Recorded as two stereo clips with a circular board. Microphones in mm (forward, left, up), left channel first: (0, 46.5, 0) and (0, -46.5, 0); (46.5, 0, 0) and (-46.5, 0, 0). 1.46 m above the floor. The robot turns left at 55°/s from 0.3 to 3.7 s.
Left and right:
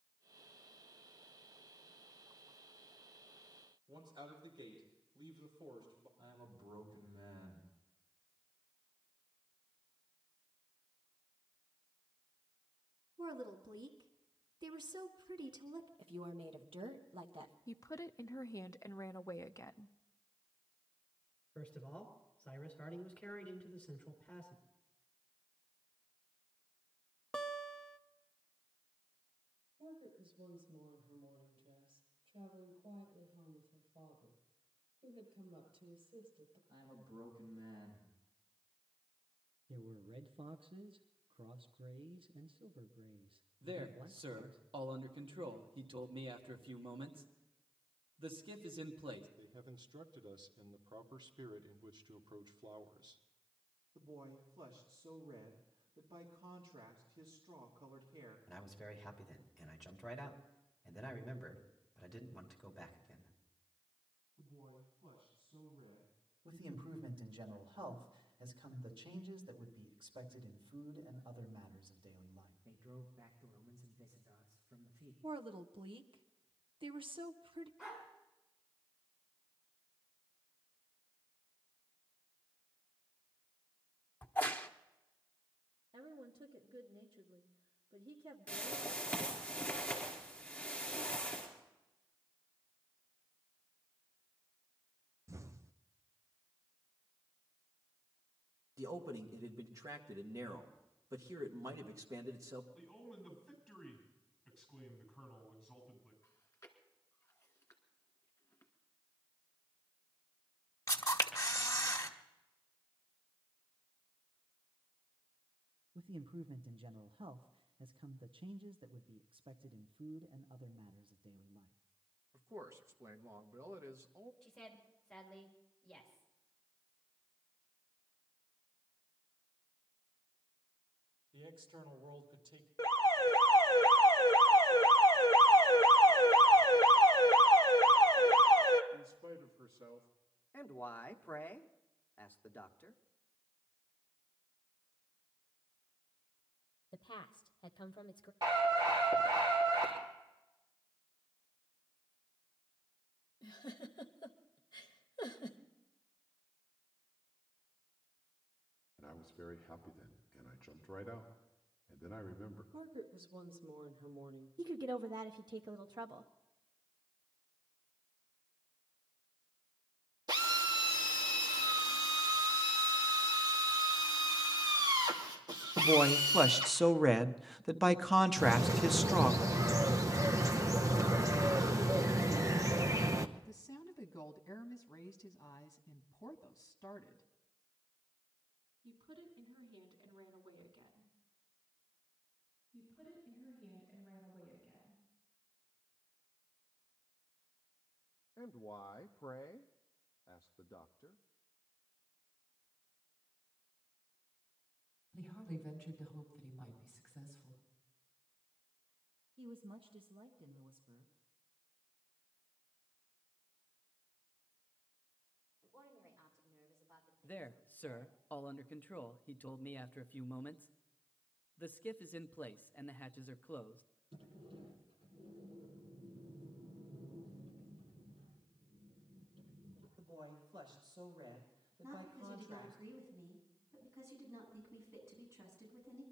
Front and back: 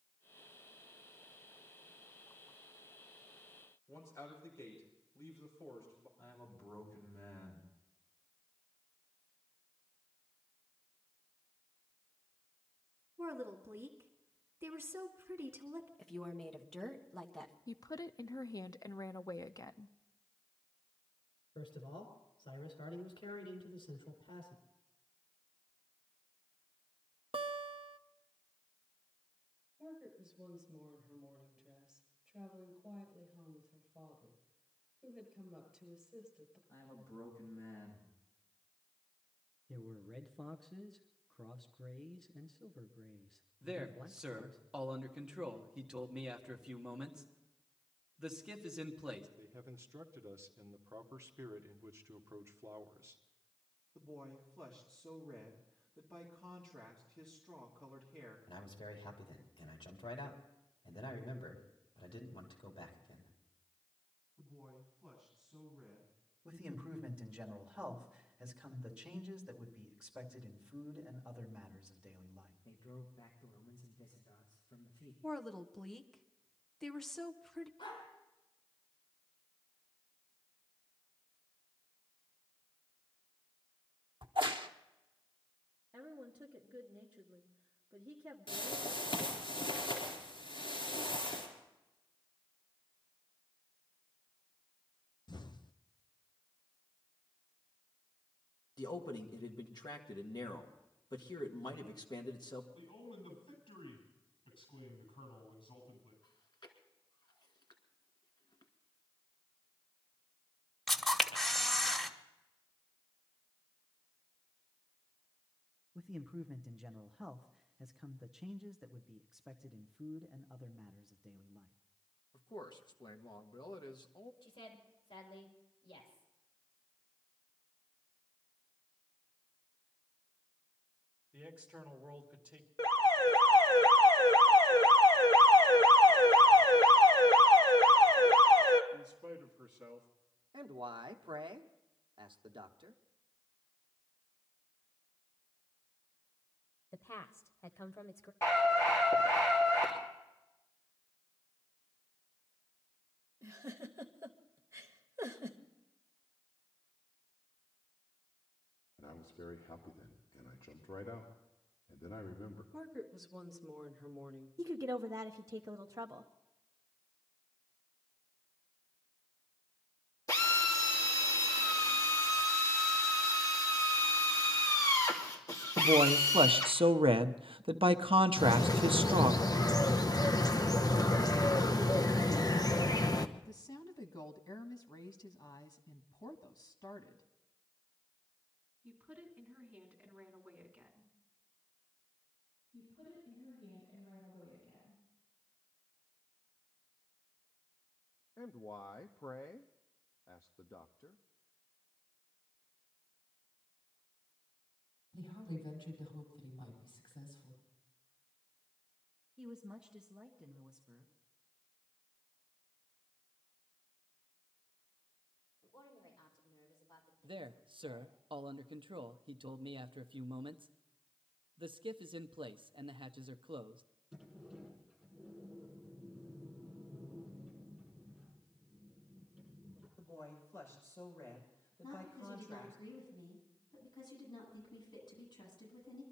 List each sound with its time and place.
3.9 s a man speaking: 55° right, 5 m
6.2 s a man speaking: 60° right, 4.5 m
13.2 s a woman speaking: 120° right, 2 m
16.0 s a woman speaking: 85° right, 1.6 m
17.7 s a woman speaking: 40° left, 0.6 m
21.6 s a man speaking: 10° left, 4.5 m
27.3 s a guitar: 170° left, 0.7 m
29.8 s a woman speaking: 95° right, 7.5 m
36.7 s a man speaking: 55° right, 9.5 m
39.7 s a man speaking: 85° right, 0.9 m
43.6 s a man speaking: 100° right, 1.8 m
49.4 s a man speaking: 120° right, 1.3 m
54.0 s a man speaking: 80° right, 2.5 m
58.5 s a man speaking: straight ahead, 4 m
64.4 s a man speaking: 90° right, 9.5 m
66.5 s a man speaking: 100° right, 3 m
72.7 s a man speaking: 35° right, 1.8 m
75.2 s a woman speaking: 85° right, 1.2 m
77.8 s a dog barking: 5° right, 6 m
84.2 s a crack: 160° left, 1.0 m
85.9 s a woman speaking: 110° right, 1.5 m
88.5 s a whoosh: 15° left, 4.5 m
95.3 s an explosion: 35° right, 0.6 m
98.8 s a man speaking: 40° right, 1.8 m
102.7 s a man speaking: straight ahead, 10 m
106.2 s chewing: 30° left, 1.9 m
110.9 s a camera shutter: 85° left, 1.2 m
116.0 s a man speaking: 95° right, 0.8 m
122.3 s a man speaking: 35° right, 1.4 m
124.4 s a woman speaking: 5° left, 3 m
131.3 s a man speaking: 105° right, 2 m
132.8 s an alarm: 45° left, 0.9 m
138.9 s a man speaking: 105° right, 1.7 m
140.5 s a man speaking: 160° left, 1.0 m
146.9 s a woman speaking: 60° left, 0.9 m
148.4 s a scream: 55° right, 3 m
153.4 s a giggle: 125° left, 1.0 m
159.0 s a man speaking: 5° left, 1.8 m
162.7 s a woman speaking: 90° right, 2.0 m
164.6 s a woman speaking: 130° right, 0.9 m
170.3 s a drill: 50° right, 2 m
175.8 s a man speaking: straight behind, 0.8 m
178.4 s a bird: 40° right, 0.8 m
183.4 s a woman speaking: 35° left, 1.5 m
188.8 s a woman speaking: 105° right, 3.5 m
192.7 s a woman speaking: 5° left, 9.5 m
198.4 s a man speaking: 45° left, 0.5 m
205.1 s a woman speaking: 5° left, 5 m
209.4 s a woman speaking: 100° right, 1.3 m
215.6 s a woman speaking: 30° right, 5.5 m
217.2 s a man speaking: 160° left, 0.7 m
224.1 s a sliding door: 95° right, 8 m
230.0 s a man speaking: 55° right, 7 m
231.8 s a woman speaking: 30° right, 9.5 m